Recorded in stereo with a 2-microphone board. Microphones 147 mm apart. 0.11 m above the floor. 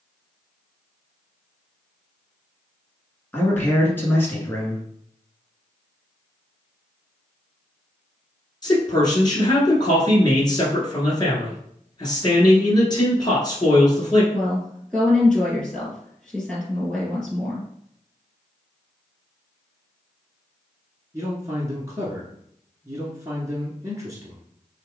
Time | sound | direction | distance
3.3 | a man speaking | 15° left (ahead or behind) | 1.6 m
8.6 | a man speaking | 30° left (ahead or behind) | 1.4 m
14.3 | a woman speaking | 5° left (ahead or behind) | 2.5 m
21.1 | a man speaking | 20° right (ahead or behind) | 1.2 m